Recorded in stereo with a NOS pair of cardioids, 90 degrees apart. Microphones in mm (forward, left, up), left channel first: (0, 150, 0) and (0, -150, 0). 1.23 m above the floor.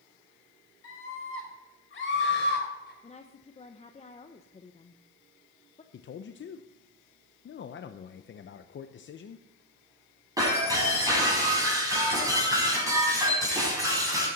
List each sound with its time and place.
0.8 s a scream: 50° left, 6 m; by 2.9 s 35° left, 5 m
3.0 s a woman speaking: 20° left, 0.9 m
5.9 s a man speaking: 40° left, 0.7 m
10.4 s breaking glass: 10° right, 6.5 m